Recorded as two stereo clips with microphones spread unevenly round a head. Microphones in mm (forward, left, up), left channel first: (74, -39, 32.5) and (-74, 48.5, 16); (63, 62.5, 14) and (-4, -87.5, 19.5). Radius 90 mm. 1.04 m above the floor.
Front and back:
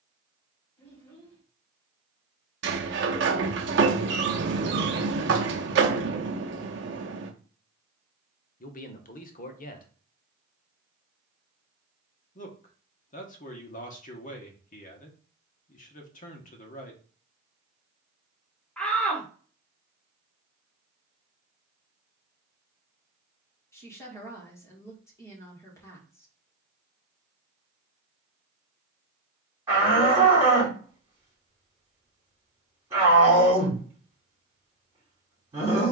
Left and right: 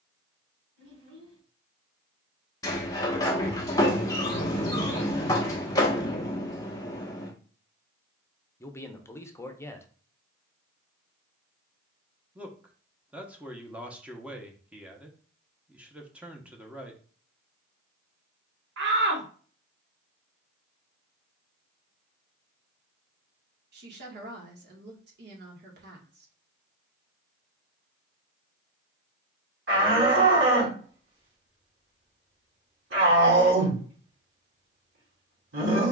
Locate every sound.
0.8 s a child speaking: 110° right, 3 m
2.6 s a sliding door: 135° left, 0.7 m
8.6 s a man speaking: 5° right, 0.8 m
12.3 s a man speaking: 35° right, 0.9 m
18.8 s a shout: 115° right, 1.3 m
23.7 s a woman speaking: 105° right, 1.6 m
29.7 s a shout: 135° right, 3 m